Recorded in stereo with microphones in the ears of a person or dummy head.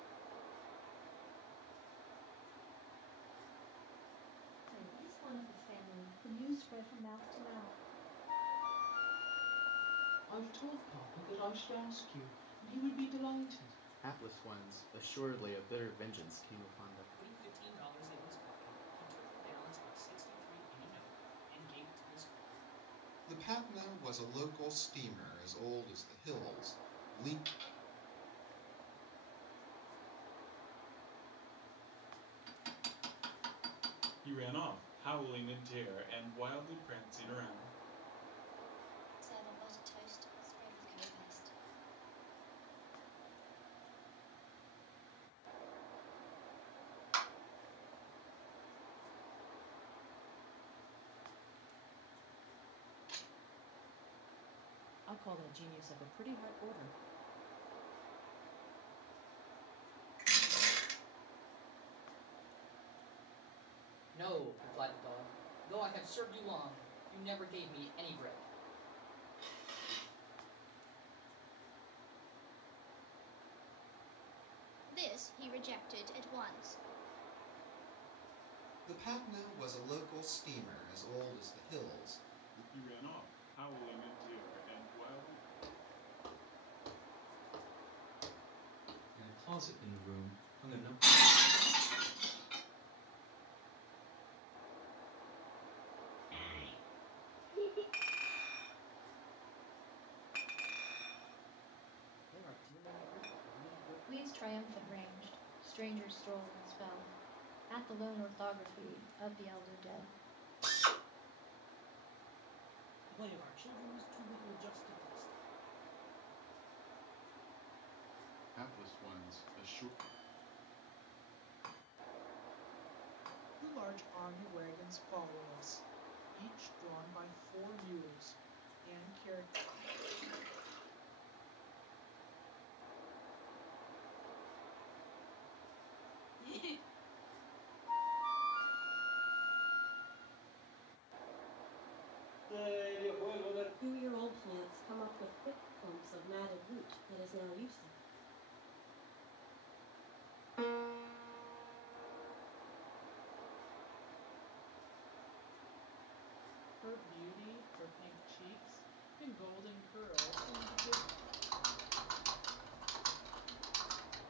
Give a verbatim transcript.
Chinese one of the family, the news spread from mouth to mouth. I've told Papa that I should ask you, and he would be delighted. Hapless ones, assuredly a bitter vengeance came upon them. Putting fifteen dollars in his pocket, he took the balance of a sixty-three penny note and gave it to his father. The Patna was a local steamer as old as the hills, leak. He ran off, howling in terror and wildly prancing around. Serve on buttered toast, spread with curry paste. I'll call that genius up a pretty high order. No, replied the dog, though I have served you long, you never gave me any bread. This he rejected at once. The Patna was a local steamer as old as the hills. He ran off, howling in terror and wildly prancing. In a closet in the room hung a number. There are too many people who need good. Lee's triumphant ranged. Strangers strolled and spelled. At the lone orthography of the elder dead. The play of our children is too little just in taste. Hapless ones, assure. Two large army wagons followed us, each drawn by four mules, and carried. Two-year-old plants come up with thick clumps of matted root that is now useless. Her beauty, her pink cheeks, and golden curls indicated.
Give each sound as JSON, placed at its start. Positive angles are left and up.
{"t": 4.7, "sound": "a woman speaking", "side_deg": -80, "distance_m": 2.0}
{"t": 6.2, "sound": "a woman speaking", "side_deg": 10, "distance_m": 1.0}
{"t": 8.3, "sound": "a flute", "side_deg": 35, "distance_m": 0.7}
{"t": 10.3, "sound": "a woman speaking", "side_deg": 45, "distance_m": 1.1}
{"t": 14.0, "sound": "a man speaking", "side_deg": 20, "distance_m": 0.5}
{"t": 17.2, "sound": "a man speaking", "side_deg": -80, "distance_m": 3.5}
{"t": 23.3, "sound": "a man speaking", "side_deg": -65, "distance_m": 2.5}
{"t": 27.4, "sound": "a dropped coin", "side_deg": -35, "distance_m": 2.0}
{"t": 32.5, "sound": "hammering", "side_deg": -70, "distance_m": 3.5}
{"t": 34.2, "sound": "a man speaking", "side_deg": -35, "distance_m": 1.5}
{"t": 39.2, "sound": "a woman speaking", "side_deg": -55, "distance_m": 1.5}
{"t": 41.0, "sound": "a camera shutter", "side_deg": -35, "distance_m": 1.3}
{"t": 47.1, "sound": "a clap", "side_deg": -65, "distance_m": 3.0}
{"t": 53.1, "sound": "a camera shutter", "side_deg": -25, "distance_m": 1.6}
{"t": 55.1, "sound": "a woman speaking", "side_deg": -25, "distance_m": 0.5}
{"t": 60.2, "sound": "crushing", "side_deg": -75, "distance_m": 3.5}
{"t": 64.1, "sound": "a man speaking", "side_deg": -45, "distance_m": 1.4}
{"t": 69.4, "sound": "dishes clattering", "side_deg": -50, "distance_m": 2.0}
{"t": 74.9, "sound": "a woman speaking", "side_deg": -45, "distance_m": 0.8}
{"t": 78.9, "sound": "a man speaking", "side_deg": -65, "distance_m": 2.0}
{"t": 82.7, "sound": "a man speaking", "side_deg": 45, "distance_m": 0.9}
{"t": 85.6, "sound": "footsteps", "side_deg": -20, "distance_m": 2.0}
{"t": 89.1, "sound": "a man speaking", "side_deg": -85, "distance_m": 3.0}
{"t": 91.0, "sound": "breaking glass", "side_deg": 5, "distance_m": 1.1}
{"t": 96.3, "sound": "a child speaking", "side_deg": -5, "distance_m": 1.3}
{"t": 97.9, "sound": "a clink", "side_deg": -10, "distance_m": 0.7}
{"t": 102.3, "sound": "a man speaking", "side_deg": 30, "distance_m": 0.9}
{"t": 104.1, "sound": "a woman speaking", "side_deg": -10, "distance_m": 1.1}
{"t": 110.6, "sound": "a drill", "side_deg": -60, "distance_m": 2.5}
{"t": 113.1, "sound": "a man speaking", "side_deg": -45, "distance_m": 1.1}
{"t": 118.6, "sound": "a man speaking", "side_deg": -35, "distance_m": 0.7}
{"t": 120.0, "sound": "a chime", "side_deg": -60, "distance_m": 1.9}
{"t": 123.6, "sound": "a woman speaking", "side_deg": -70, "distance_m": 0.9}
{"t": 129.5, "sound": "a splash", "side_deg": -75, "distance_m": 2.5}
{"t": 136.4, "sound": "a giggle", "side_deg": 60, "distance_m": 0.6}
{"t": 137.9, "sound": "a flute", "side_deg": 20, "distance_m": 0.7}
{"t": 142.5, "sound": "laughter", "side_deg": 5, "distance_m": 1.2}
{"t": 143.8, "sound": "a woman speaking", "side_deg": -65, "distance_m": 1.5}
{"t": 150.6, "sound": "a piano", "side_deg": 10, "distance_m": 1.0}
{"t": 156.8, "sound": "a woman speaking", "side_deg": 30, "distance_m": 0.8}
{"t": 160.0, "sound": "typing on a keyboard", "side_deg": -85, "distance_m": 1.2}